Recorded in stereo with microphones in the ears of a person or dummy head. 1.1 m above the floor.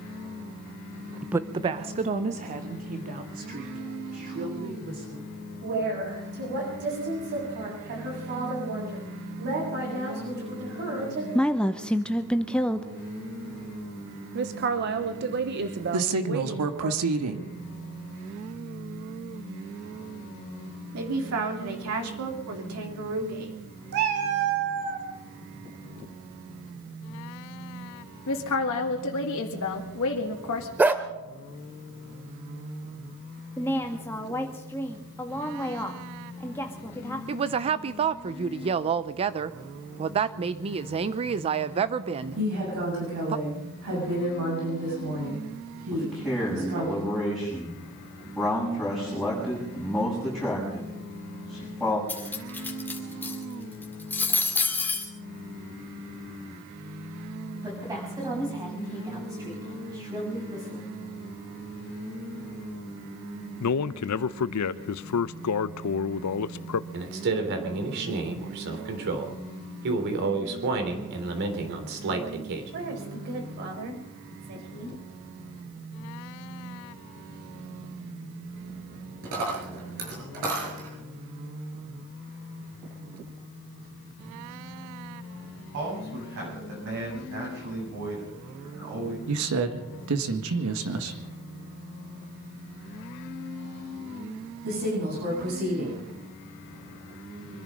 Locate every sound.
1.2 s a woman speaking: centre (ahead or behind), 0.5 m; by 5.3 s 40° right (ahead or behind), 5 m
5.6 s a woman speaking: 50° right (ahead or behind), 8.5 m
11.3 s a woman speaking: 5° left (ahead or behind), 0.6 m
14.3 s a woman speaking: 45° right (ahead or behind), 0.9 m
15.9 s a woman speaking: 85° right, 1.8 m
20.9 s a man speaking: 80° right, 3 m
23.9 s a cat meowing: 50° right (ahead or behind), 1.9 m
28.3 s a woman speaking: 70° left (ahead or behind), 1.6 m
30.8 s a dog barking: 10° right (ahead or behind), 1.1 m
33.6 s a woman speaking: 10° left (ahead or behind), 2 m
37.3 s a woman speaking: 25° right (ahead or behind), 0.6 m
42.4 s a woman speaking: 85° right, 7.5 m
45.9 s a man speaking: centre (ahead or behind), 6.5 m
52.1 s cutlery clinking: 10° left (ahead or behind), 2 m
57.5 s a woman speaking: 15° right (ahead or behind), 6.5 m
63.6 s a man speaking: 80° left, 0.6 m
66.9 s a man speaking: 55° right (ahead or behind), 3.5 m
72.7 s a woman speaking: 55° right (ahead or behind), 4 m
79.2 s a dropped coin: 70° right (ahead or behind), 7 m
85.7 s a man speaking: 65° right (ahead or behind), 9 m
89.3 s a man speaking: 70° right (ahead or behind), 1.9 m
94.6 s a woman speaking: 80° right, 8.5 m